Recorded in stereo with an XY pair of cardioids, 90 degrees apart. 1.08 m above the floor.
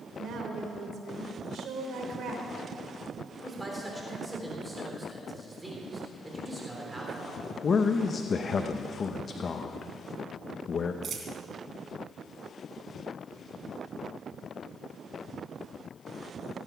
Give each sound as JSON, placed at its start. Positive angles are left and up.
{"t": 0.2, "sound": "a woman speaking", "azimuth_deg": -70, "distance_m": 3.5}
{"t": 3.4, "sound": "a man speaking", "azimuth_deg": -15, "distance_m": 3.0}
{"t": 7.6, "sound": "a man speaking", "azimuth_deg": 50, "distance_m": 0.6}
{"t": 11.0, "sound": "a dropped coin", "azimuth_deg": -55, "distance_m": 2.5}